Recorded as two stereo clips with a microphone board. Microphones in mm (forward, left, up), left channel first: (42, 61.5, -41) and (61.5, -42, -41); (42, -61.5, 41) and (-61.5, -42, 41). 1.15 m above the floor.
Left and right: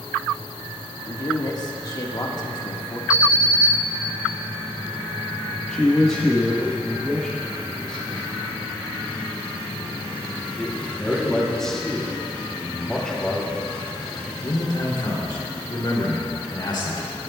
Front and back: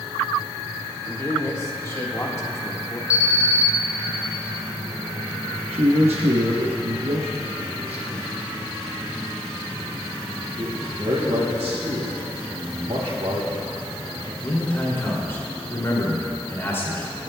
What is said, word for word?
In doing this, she had walked into a fortress. She was here in Russia. It was very like the sea, much larger. When the time comes, remember me and ask me.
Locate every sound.
1.1 s a man speaking: 50° left, 1.5 m
3.1 s an alarm: 150° left, 1.4 m
5.7 s a man speaking: 175° right, 1.0 m
10.6 s a man speaking: 175° right, 2.5 m
14.4 s a man speaking: 55° left, 2.5 m